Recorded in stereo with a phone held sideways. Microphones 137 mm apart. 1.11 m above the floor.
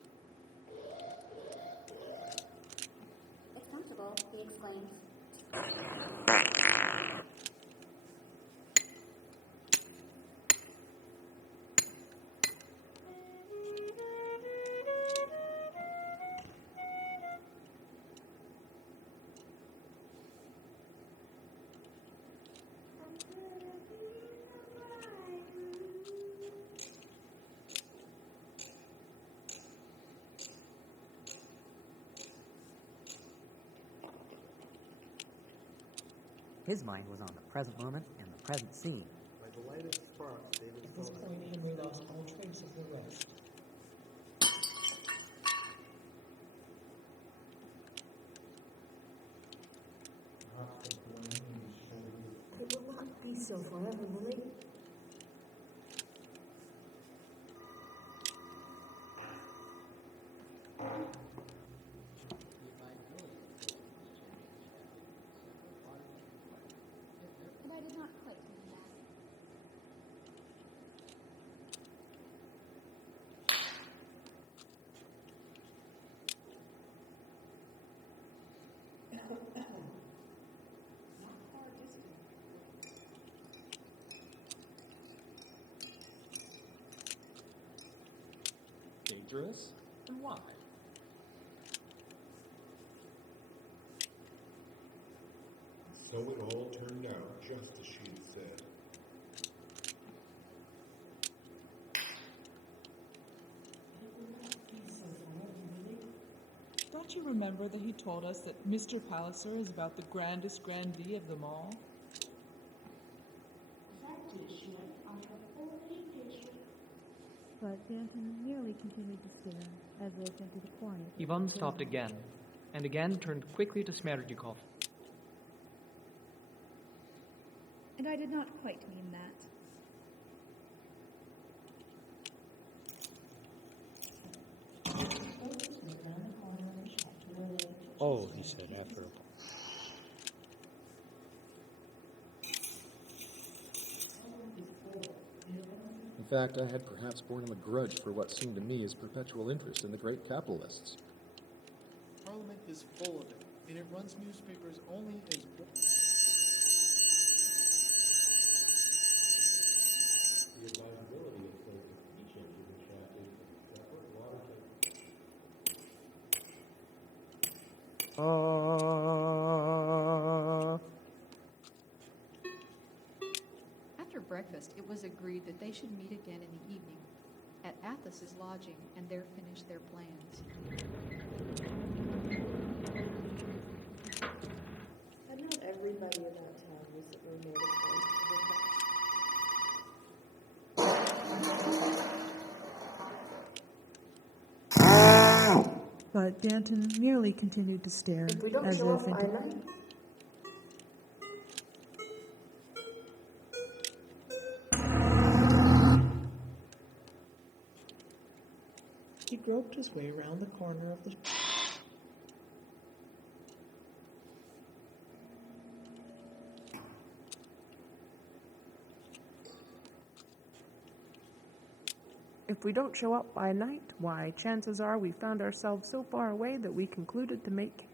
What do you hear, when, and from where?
0.7 s an alarm: 85° left, 7.5 m
3.5 s a woman speaking: 30° left (ahead or behind), 3.5 m
5.5 s a bird: 15° left (ahead or behind), 0.8 m
8.8 s hammering: 5° right (ahead or behind), 0.7 m
13.1 s a flute: 55° left (ahead or behind), 0.7 m
16.4 s snoring: 60° left (ahead or behind), 6 m
23.0 s singing: 15° right (ahead or behind), 3 m
26.8 s ticking: 45° left (ahead or behind), 4 m
33.7 s running footsteps: 60° right (ahead or behind), 6.5 m; by 35.6 s 75° right (ahead or behind), 6 m
36.7 s a man speaking: 20° right (ahead or behind), 0.8 m
39.4 s a man speaking: 20° right (ahead or behind), 3.5 m
40.8 s a woman speaking: 55° right (ahead or behind), 4 m
44.4 s dishes clattering: 30° left (ahead or behind), 1.3 m
50.4 s a man speaking: 55° left (ahead or behind), 5.5 m
52.5 s a woman speaking: 20° right (ahead or behind), 4.5 m
57.5 s a phone ringing: 25° right (ahead or behind), 9 m
59.2 s a squeak: 55° left (ahead or behind), 8.5 m
61.1 s footsteps: 25° right (ahead or behind), 1.6 m; by 62.5 s 25° left (ahead or behind), 1.7 m
62.6 s a man speaking: 35° right (ahead or behind), 6.5 m
67.6 s a woman speaking: 35° right (ahead or behind), 2.5 m
73.5 s a clap: 40° right (ahead or behind), 5 m
79.1 s a cough: 85° right, 6.5 m
81.2 s a woman speaking: 80° right, 4 m
82.8 s a clink: 25° left (ahead or behind), 4.5 m
89.1 s a man speaking: 35° right (ahead or behind), 1.6 m
95.8 s a man speaking: 70° right (ahead or behind), 5 m
102.0 s a clap: 75° right (ahead or behind), 4.5 m
103.9 s a woman speaking: 55° right (ahead or behind), 6 m
106.9 s a woman speaking: 45° left (ahead or behind), 1.3 m
113.9 s a woman speaking: 40° right (ahead or behind), 10 m
117.6 s a woman speaking: 15° left (ahead or behind), 0.9 m
121.2 s a man speaking: 10° right (ahead or behind), 1.2 m
128.0 s a woman speaking: 75° right (ahead or behind), 1.5 m
132.9 s keys jangling: 55° right (ahead or behind), 7 m
135.2 s a woman speaking: 55° left (ahead or behind), 8 m
138.0 s a man speaking: 50° right (ahead or behind), 0.5 m
139.3 s a camera shutter: 30° right (ahead or behind), 7.5 m
142.4 s cutlery clinking: 60° left (ahead or behind), 7.5 m
144.2 s a man speaking: 85° left, 8.5 m
146.2 s a man speaking: 40° right (ahead or behind), 0.9 m
152.2 s a man speaking: centre (ahead or behind), 2 m
155.8 s a bell: 65° right (ahead or behind), 0.9 m
160.6 s a man speaking: 65° left (ahead or behind), 4.5 m
164.8 s hammering: 50° right (ahead or behind), 2 m
168.2 s singing: 25° left (ahead or behind), 0.6 m
172.4 s a ringtone: 10° left (ahead or behind), 1.9 m
174.0 s a woman speaking: centre (ahead or behind), 1.7 m
180.3 s a sliding door: 10° left (ahead or behind), 1.1 m
185.3 s a woman speaking: 65° left (ahead or behind), 3 m
187.6 s a phone ringing: 75° left (ahead or behind), 1.2 m
190.8 s crushing: 30° right (ahead or behind), 5 m
194.7 s a drill: 25° left (ahead or behind), 0.9 m
196.1 s a woman speaking: 20° right (ahead or behind), 0.7 m
198.3 s a woman speaking: 25° left (ahead or behind), 3.5 m
199.7 s a ringtone: 20° right (ahead or behind), 3.5 m
204.7 s a siren: 15° right (ahead or behind), 2 m; by 206.0 s 30° right (ahead or behind), 2.5 m
209.3 s a woman speaking: 65° right (ahead or behind), 1.2 m
211.2 s a camera shutter: 5° right (ahead or behind), 0.7 m
215.1 s a bell: 70° right (ahead or behind), 6 m
216.7 s a thud: 75° right (ahead or behind), 4.5 m
219.4 s a cowbell: 80° right, 7 m
222.5 s a woman speaking: 20° right (ahead or behind), 0.5 m